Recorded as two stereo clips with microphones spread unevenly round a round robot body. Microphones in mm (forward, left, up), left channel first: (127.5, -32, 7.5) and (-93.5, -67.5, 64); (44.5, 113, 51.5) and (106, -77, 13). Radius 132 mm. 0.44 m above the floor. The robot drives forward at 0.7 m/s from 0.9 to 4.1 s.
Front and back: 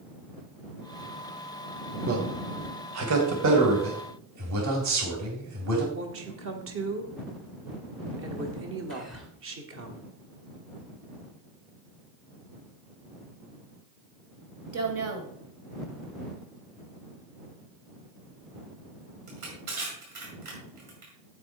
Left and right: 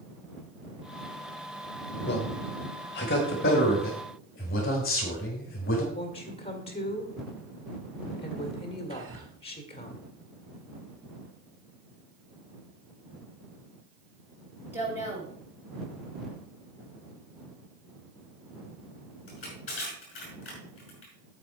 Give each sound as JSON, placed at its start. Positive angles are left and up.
{"t": 2.1, "sound": "a man speaking", "azimuth_deg": 155, "distance_m": 2.0}
{"t": 5.9, "sound": "a woman speaking", "azimuth_deg": 175, "distance_m": 1.7}
{"t": 8.9, "sound": "whispering", "azimuth_deg": -75, "distance_m": 3.5}
{"t": 14.7, "sound": "a woman speaking", "azimuth_deg": -145, "distance_m": 2.5}
{"t": 19.3, "sound": "crushing", "azimuth_deg": 175, "distance_m": 5.5}